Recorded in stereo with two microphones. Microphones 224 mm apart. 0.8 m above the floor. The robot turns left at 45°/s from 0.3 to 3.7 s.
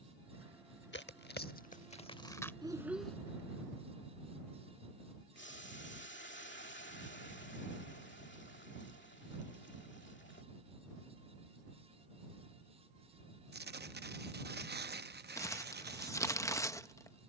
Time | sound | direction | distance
0.9 | tearing paper | 55° left (ahead or behind) | ?
2.6 | a child speaking | 20° right (ahead or behind) | ?
5.3 | boiling | 55° left (ahead or behind) | ?
13.5 | tearing paper | 50° right (ahead or behind) | ?
15.4 | crumpling | 15° left (ahead or behind) | ?